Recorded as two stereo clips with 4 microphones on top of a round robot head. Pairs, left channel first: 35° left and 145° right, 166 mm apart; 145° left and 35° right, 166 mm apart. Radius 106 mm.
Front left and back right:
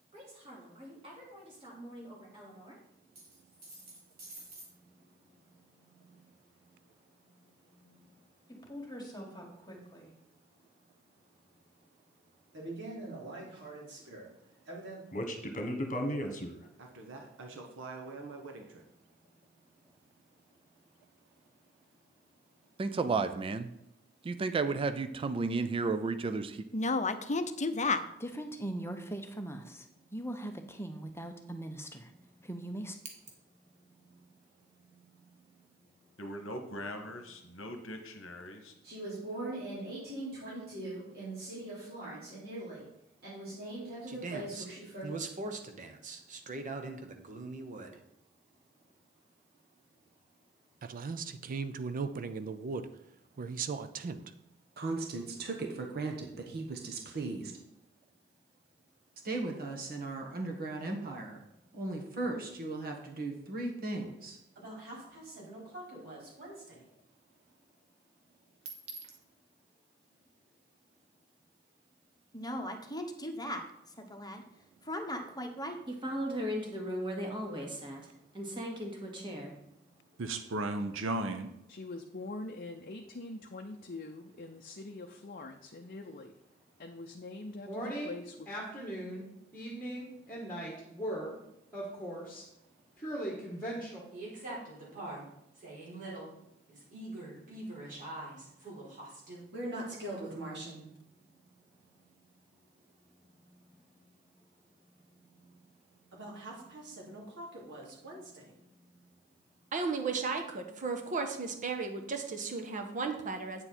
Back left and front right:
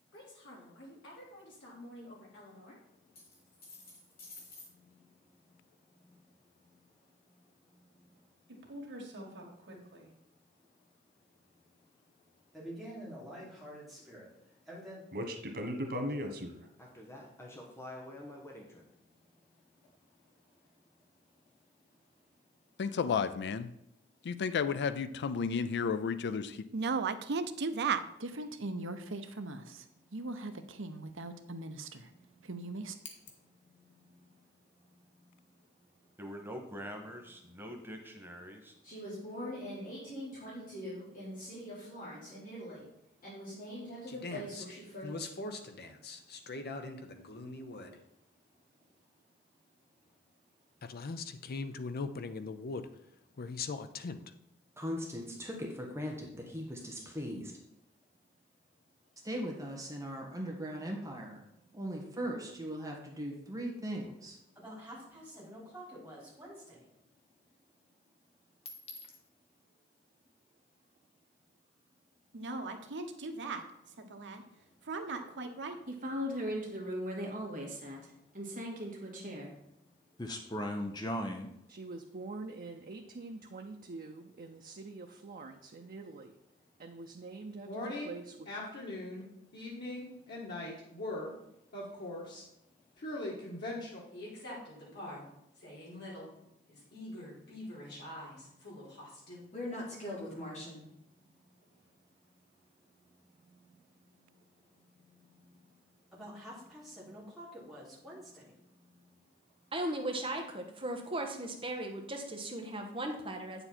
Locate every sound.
0.1 s a woman speaking: 160° left, 3 m; by 2.8 s 150° left, 4 m
3.1 s a dropped coin: straight behind, 3.5 m
8.5 s a woman speaking: 30° right, 1.8 m
12.5 s a man speaking: 125° right, 3.5 m
15.1 s a man speaking: 10° right, 1.4 m
16.8 s a man speaking: 140° right, 1.2 m
22.8 s a man speaking: 155° left, 0.5 m
26.7 s a woman speaking: 15° right, 0.6 m
28.2 s a woman speaking: 40° right, 0.7 m
33.0 s scissors: 165° left, 1.4 m
36.2 s a man speaking: 40° left, 1.0 m
38.8 s a woman speaking: 175° right, 4.5 m
44.1 s a man speaking: 170° left, 1.2 m
50.8 s a man speaking: 175° left, 0.6 m
54.8 s a woman speaking: 115° right, 1.2 m
59.2 s a woman speaking: 110° right, 1.8 m
64.5 s a woman speaking: 115° right, 5 m
68.7 s a clink: straight behind, 0.7 m
72.3 s a woman speaking: 30° right, 1.1 m
75.9 s a woman speaking: 80° right, 1.9 m
80.2 s a man speaking: 150° right, 0.6 m
81.7 s a woman speaking: straight ahead, 0.6 m
87.6 s a woman speaking: 120° left, 1.5 m
94.1 s a woman speaking: 170° left, 4.5 m
99.5 s a woman speaking: 165° right, 4 m
106.1 s a woman speaking: 125° right, 2.5 m
109.7 s a woman speaking: 100° right, 1.1 m